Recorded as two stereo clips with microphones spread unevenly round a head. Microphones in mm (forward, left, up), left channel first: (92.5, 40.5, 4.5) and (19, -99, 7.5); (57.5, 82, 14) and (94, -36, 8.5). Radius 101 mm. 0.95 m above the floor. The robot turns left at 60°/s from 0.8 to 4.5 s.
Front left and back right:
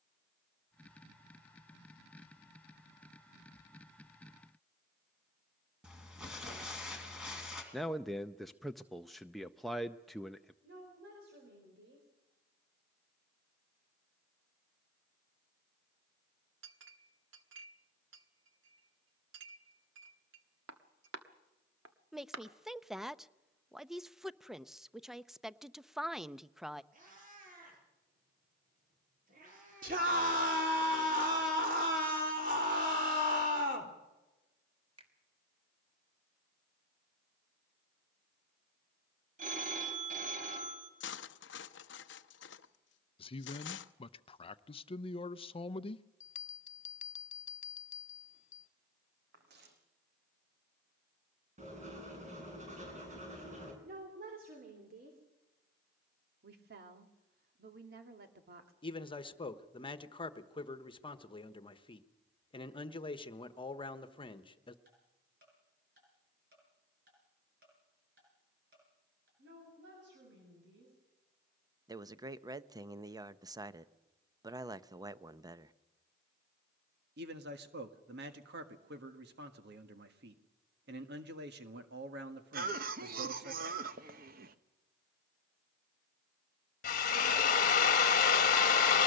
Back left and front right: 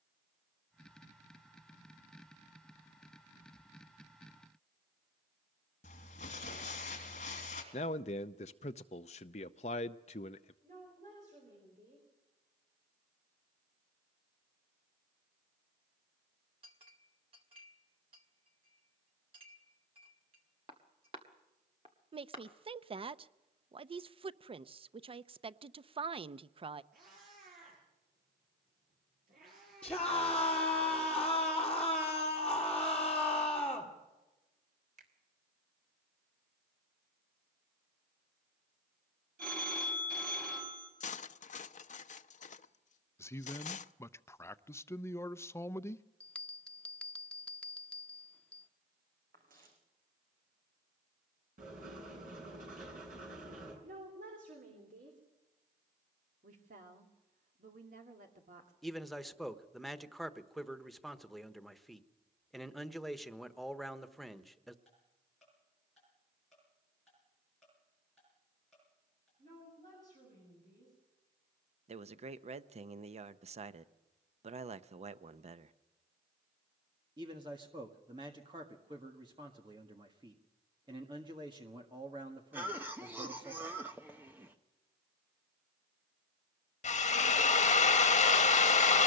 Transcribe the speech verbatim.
Now and then, this principle should be applied to an No, let us remain in these. Makes me think that. Why these footprints, which I expected to find, he cried. Is he then much practiced in the art of psalmody? No, let us remain in these. We fell, but we never let the box... Even as I spoke, the magic carpet quivered responsively under my feet, and an undulation went all round the fringe. As... No, let us remain in these. There was a great red thing in the yard beside it, but I liked the white one better. Even as I spoke, the magic carpet quivered responsively under my feet, and an undulation went all round the fringe. As though such...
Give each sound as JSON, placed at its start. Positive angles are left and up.
{"t": 5.8, "sound": "crumpling", "azimuth_deg": 155, "distance_m": 2.5}
{"t": 7.7, "sound": "a man speaking", "azimuth_deg": 150, "distance_m": 0.5}
{"t": 10.6, "sound": "a woman speaking", "azimuth_deg": -120, "distance_m": 4.0}
{"t": 16.6, "sound": "a clink", "azimuth_deg": -140, "distance_m": 1.3}
{"t": 22.1, "sound": "a woman speaking", "azimuth_deg": -30, "distance_m": 0.6}
{"t": 26.9, "sound": "a cat meowing", "azimuth_deg": -85, "distance_m": 8.5}
{"t": 29.8, "sound": "a scream", "azimuth_deg": -170, "distance_m": 3.0}
{"t": 35.0, "sound": "a finger snap", "azimuth_deg": -65, "distance_m": 3.0}
{"t": 39.4, "sound": "a phone ringing", "azimuth_deg": -85, "distance_m": 4.5}
{"t": 41.0, "sound": "cutlery clinking", "azimuth_deg": 85, "distance_m": 0.6}
{"t": 43.2, "sound": "a man speaking", "azimuth_deg": 50, "distance_m": 0.6}
{"t": 46.2, "sound": "a bell", "azimuth_deg": 25, "distance_m": 0.9}
{"t": 49.3, "sound": "footsteps", "azimuth_deg": -115, "distance_m": 3.5}
{"t": 51.6, "sound": "writing", "azimuth_deg": -75, "distance_m": 7.5}
{"t": 53.8, "sound": "a woman speaking", "azimuth_deg": -90, "distance_m": 3.5}
{"t": 56.4, "sound": "a woman speaking", "azimuth_deg": -105, "distance_m": 2.5}
{"t": 58.8, "sound": "a man speaking", "azimuth_deg": 15, "distance_m": 1.3}
{"t": 64.8, "sound": "ticking", "azimuth_deg": -165, "distance_m": 6.0}
{"t": 69.4, "sound": "a woman speaking", "azimuth_deg": -125, "distance_m": 6.5}
{"t": 71.9, "sound": "a man speaking", "azimuth_deg": -50, "distance_m": 0.8}
{"t": 77.2, "sound": "a man speaking", "azimuth_deg": -135, "distance_m": 1.6}
{"t": 82.5, "sound": "a cough", "azimuth_deg": -150, "distance_m": 1.0}
{"t": 86.8, "sound": "a drill", "azimuth_deg": 100, "distance_m": 1.6}